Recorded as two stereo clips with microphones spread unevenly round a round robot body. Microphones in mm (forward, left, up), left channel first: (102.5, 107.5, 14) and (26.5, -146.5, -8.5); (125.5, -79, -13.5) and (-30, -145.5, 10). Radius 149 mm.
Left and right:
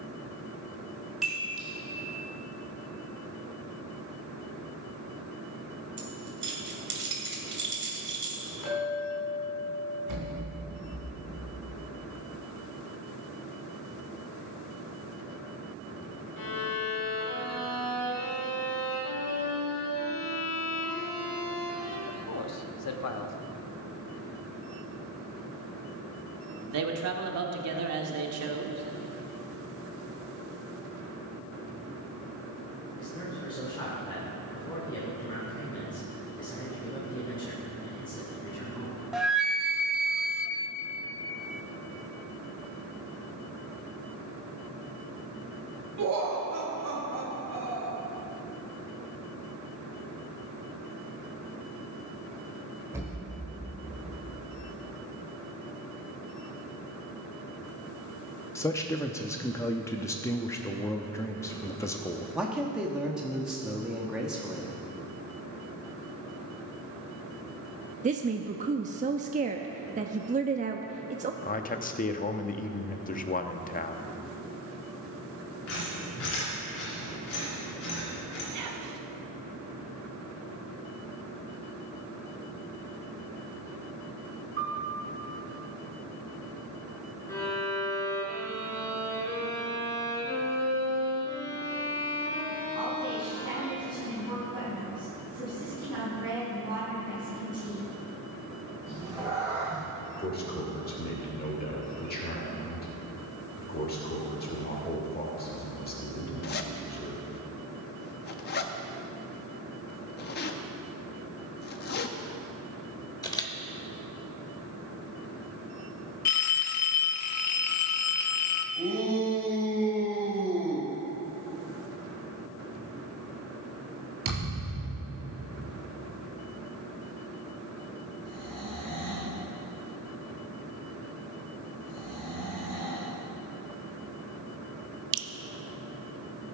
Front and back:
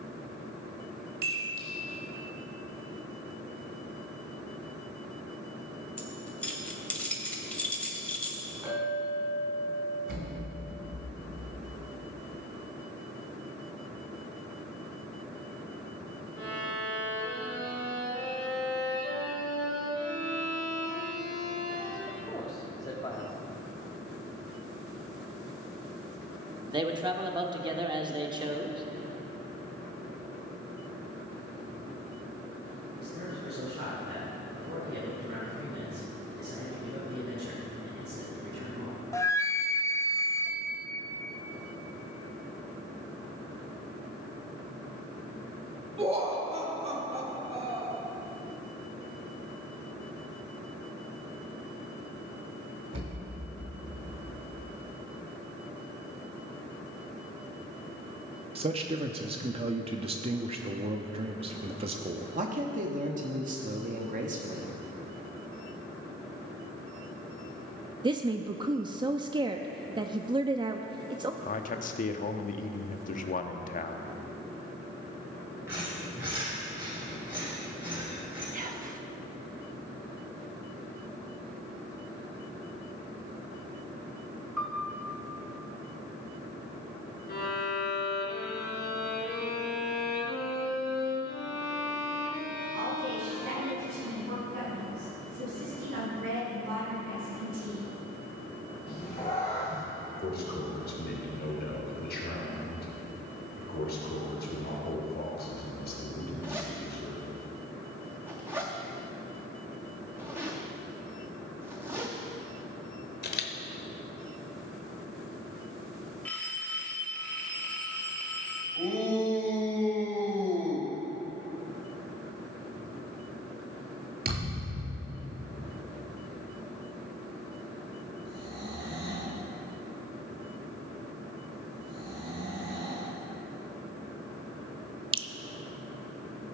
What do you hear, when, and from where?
1.2 s a chime: 170° left, 1.2 m
6.0 s keys jangling: 60° right, 2 m
8.6 s a clink: 125° left, 4 m
10.1 s an explosion: 140° right, 4 m
16.4 s a violin: 110° left, 2.5 m
22.1 s a man speaking: 90° left, 0.8 m
26.7 s a man speaking: 90° right, 1.5 m
33.0 s a man speaking: 150° left, 2.5 m
39.1 s a flute: 25° right, 0.7 m
46.0 s laughter: 105° right, 2.5 m
52.9 s an explosion: 170° left, 1.3 m
58.5 s a man speaking: 155° left, 0.5 m
62.4 s a man speaking: 175° left, 1.0 m
68.0 s a woman speaking: 105° right, 0.5 m
71.4 s a man speaking: 15° left, 0.8 m
75.7 s a squeak: 120° left, 3 m
78.5 s whispering: 115° right, 1.3 m
84.6 s a piano: 65° right, 3.5 m
87.3 s a violin: 5° right, 2.5 m
92.7 s a woman speaking: 175° left, 4.5 m
98.9 s a cat meowing: 30° right, 4 m
100.2 s a man speaking: 20° left, 2.5 m
106.4 s a zipper: 120° left, 0.5 m
113.2 s a camera shutter: 5° right, 1.1 m
116.2 s a phone ringing: 105° left, 0.5 m
118.8 s a shout: 55° right, 4 m
124.2 s a thud: 140° right, 4 m
128.2 s snoring: 160° left, 2 m
135.1 s dripping: 105° right, 0.5 m